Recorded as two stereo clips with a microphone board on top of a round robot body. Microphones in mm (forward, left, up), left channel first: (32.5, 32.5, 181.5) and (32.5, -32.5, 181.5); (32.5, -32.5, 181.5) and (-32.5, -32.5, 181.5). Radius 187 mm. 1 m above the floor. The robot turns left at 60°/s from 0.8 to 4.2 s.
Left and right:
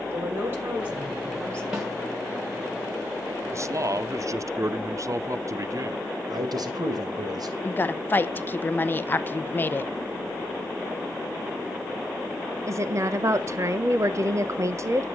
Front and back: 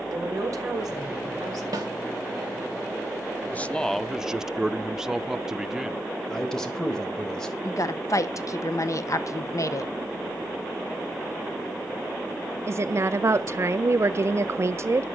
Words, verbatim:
There were no towers ahead, no sign. The Slav is just girding himself up to begin. I disapprove, Andreas. You've got to fight to keep your money after you've made it. Is it not about time we were getting acquainted?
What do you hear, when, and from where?
0.1 s a woman speaking: 150° right, 4 m; by 1.6 s 160° left, 4 m
1.7 s a snare drum: 175° right, 1.7 m; by 1.9 s 175° left, 1.7 m
3.5 s a man speaking: 60° right, 0.7 m; by 6.1 s 100° right, 0.7 m
6.3 s a man speaking: 85° right, 1.7 m
7.6 s a woman speaking: 30° left, 1.0 m
12.7 s a woman speaking: 135° right, 0.7 m